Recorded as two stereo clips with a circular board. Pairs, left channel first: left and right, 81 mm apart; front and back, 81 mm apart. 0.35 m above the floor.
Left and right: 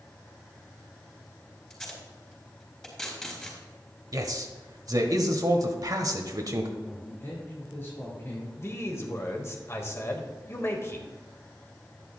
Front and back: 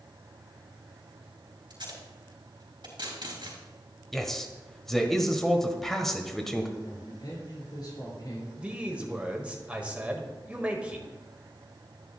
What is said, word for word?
Yes, there is a sort of passage which inc- These words, I said, you may keep.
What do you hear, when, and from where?
1.7 s tape being pulled: 170° left, 3.5 m
4.1 s a man speaking: 85° right, 1.2 m
6.8 s a man speaking: 30° left, 4.5 m
8.6 s a man speaking: 115° left, 1.4 m